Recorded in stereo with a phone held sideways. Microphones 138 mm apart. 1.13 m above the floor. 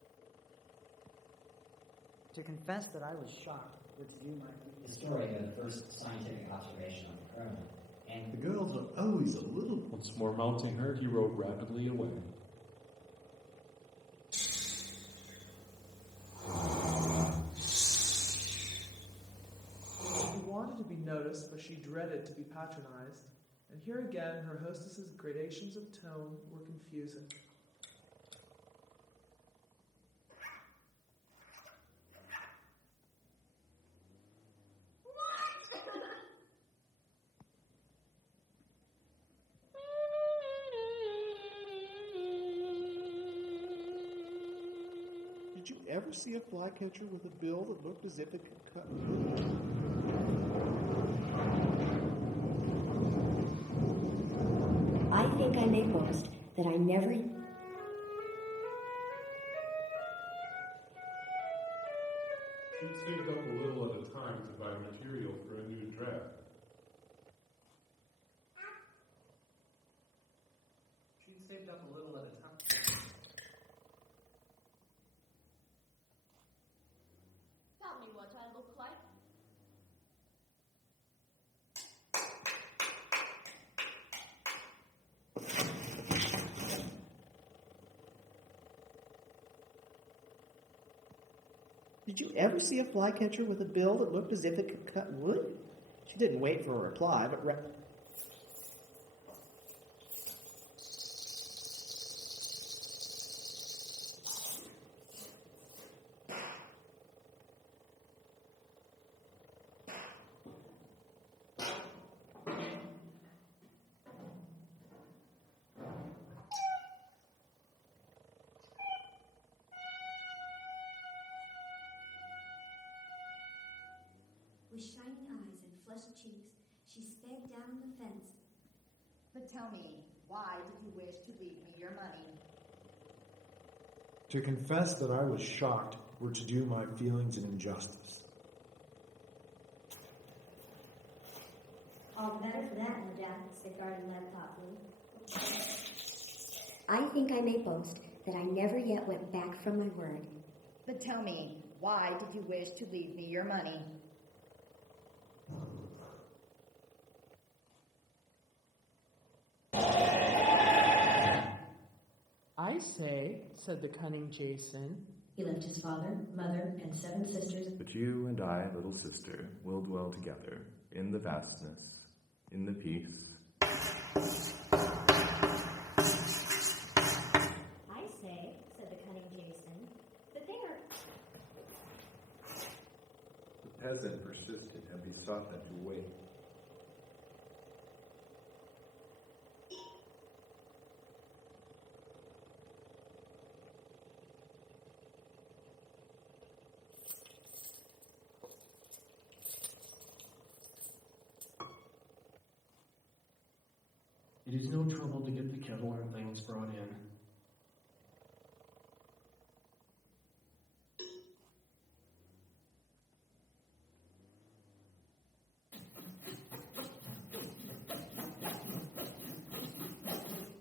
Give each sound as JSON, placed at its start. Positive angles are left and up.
{"t": 2.3, "sound": "a man speaking", "side_deg": 30, "distance_m": 0.6}
{"t": 4.8, "sound": "a man speaking", "side_deg": 75, "distance_m": 5.0}
{"t": 8.3, "sound": "a man speaking", "side_deg": -60, "distance_m": 1.4}
{"t": 9.9, "sound": "a man speaking", "side_deg": 40, "distance_m": 1.2}
{"t": 14.3, "sound": "snoring", "side_deg": 40, "distance_m": 5.0}
{"t": 20.3, "sound": "a woman speaking", "side_deg": 0, "distance_m": 1.0}
{"t": 27.3, "sound": "chewing", "side_deg": 40, "distance_m": 1.1}
{"t": 30.3, "sound": "a zipper", "side_deg": 65, "distance_m": 1.1}
{"t": 35.0, "sound": "laughter", "side_deg": 15, "distance_m": 1.4}
{"t": 39.7, "sound": "singing", "side_deg": -10, "distance_m": 0.7}
{"t": 45.5, "sound": "a man speaking", "side_deg": -65, "distance_m": 0.5}
{"t": 48.8, "sound": "snoring", "side_deg": 70, "distance_m": 3.0}
{"t": 55.1, "sound": "a woman speaking", "side_deg": -55, "distance_m": 1.0}
{"t": 57.3, "sound": "a flute", "side_deg": 5, "distance_m": 3.5}
{"t": 62.7, "sound": "a man speaking", "side_deg": 35, "distance_m": 3.5}
{"t": 68.5, "sound": "a child speaking", "side_deg": 45, "distance_m": 2.0}
{"t": 71.2, "sound": "a man speaking", "side_deg": -25, "distance_m": 2.5}
{"t": 72.6, "sound": "a crack", "side_deg": 65, "distance_m": 3.0}
{"t": 77.8, "sound": "a woman speaking", "side_deg": -35, "distance_m": 1.8}
{"t": 81.8, "sound": "a clap", "side_deg": 25, "distance_m": 4.5}
{"t": 85.4, "sound": "scissors", "side_deg": -60, "distance_m": 0.9}
{"t": 92.1, "sound": "a man speaking", "side_deg": -65, "distance_m": 0.6}
{"t": 97.6, "sound": "keys jangling", "side_deg": 75, "distance_m": 5.0}
{"t": 100.8, "sound": "a rattle", "side_deg": -30, "distance_m": 1.2}
{"t": 104.2, "sound": "chewing", "side_deg": -40, "distance_m": 4.5}
{"t": 106.3, "sound": "a gunshot", "side_deg": -75, "distance_m": 1.0}
{"t": 110.5, "sound": "footsteps", "side_deg": 55, "distance_m": 1.8}
{"t": 116.5, "sound": "a cat meowing", "side_deg": -30, "distance_m": 0.9}
{"t": 119.7, "sound": "a trumpet", "side_deg": 70, "distance_m": 4.0}
{"t": 124.7, "sound": "a woman speaking", "side_deg": -5, "distance_m": 3.5}
{"t": 129.3, "sound": "a woman speaking", "side_deg": -25, "distance_m": 2.0}
{"t": 134.3, "sound": "a man speaking", "side_deg": -55, "distance_m": 0.8}
{"t": 139.9, "sound": "footsteps", "side_deg": 55, "distance_m": 1.8}
{"t": 142.2, "sound": "a woman speaking", "side_deg": 50, "distance_m": 4.0}
{"t": 145.3, "sound": "a crack", "side_deg": 50, "distance_m": 2.5}
{"t": 146.9, "sound": "a woman speaking", "side_deg": 85, "distance_m": 0.9}
{"t": 150.9, "sound": "a woman speaking", "side_deg": -75, "distance_m": 0.8}
{"t": 155.5, "sound": "breathing", "side_deg": 75, "distance_m": 2.0}
{"t": 159.7, "sound": "a shout", "side_deg": 80, "distance_m": 4.0}
{"t": 162.6, "sound": "a woman speaking", "side_deg": -30, "distance_m": 0.5}
{"t": 165.4, "sound": "a woman speaking", "side_deg": 5, "distance_m": 3.5}
{"t": 167.8, "sound": "a man speaking", "side_deg": 15, "distance_m": 0.7}
{"t": 173.6, "sound": "writing", "side_deg": -25, "distance_m": 0.8}
{"t": 177.9, "sound": "a woman speaking", "side_deg": 55, "distance_m": 1.3}
{"t": 180.9, "sound": "footsteps", "side_deg": 10, "distance_m": 3.5}
{"t": 183.6, "sound": "a man speaking", "side_deg": 15, "distance_m": 1.4}
{"t": 189.7, "sound": "a cowbell", "side_deg": 65, "distance_m": 5.5}
{"t": 196.4, "sound": "keys jangling", "side_deg": -35, "distance_m": 0.9}
{"t": 201.6, "sound": "a piano", "side_deg": -20, "distance_m": 0.7}
{"t": 204.5, "sound": "a man speaking", "side_deg": -15, "distance_m": 1.6}
{"t": 211.0, "sound": "a cowbell", "side_deg": -10, "distance_m": 1.4}
{"t": 215.7, "sound": "sawing", "side_deg": 10, "distance_m": 2.0}